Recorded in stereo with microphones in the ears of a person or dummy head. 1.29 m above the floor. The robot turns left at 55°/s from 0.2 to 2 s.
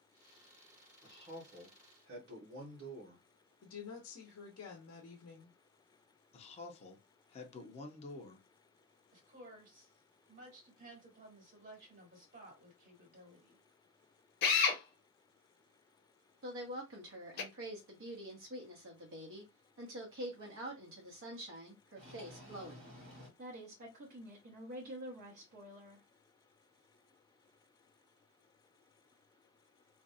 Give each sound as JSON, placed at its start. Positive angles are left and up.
{"t": 1.0, "sound": "a man speaking", "azimuth_deg": -15, "distance_m": 1.1}
{"t": 3.6, "sound": "a woman speaking", "side_deg": 80, "distance_m": 0.8}
{"t": 6.3, "sound": "a man speaking", "side_deg": 30, "distance_m": 0.6}
{"t": 9.1, "sound": "a woman speaking", "side_deg": -45, "distance_m": 1.5}
{"t": 14.4, "sound": "a drill", "side_deg": 55, "distance_m": 1.0}
{"t": 16.4, "sound": "a woman speaking", "side_deg": -65, "distance_m": 0.9}
{"t": 22.0, "sound": "cutlery clinking", "side_deg": -40, "distance_m": 1.6}
{"t": 23.4, "sound": "a woman speaking", "side_deg": -55, "distance_m": 0.9}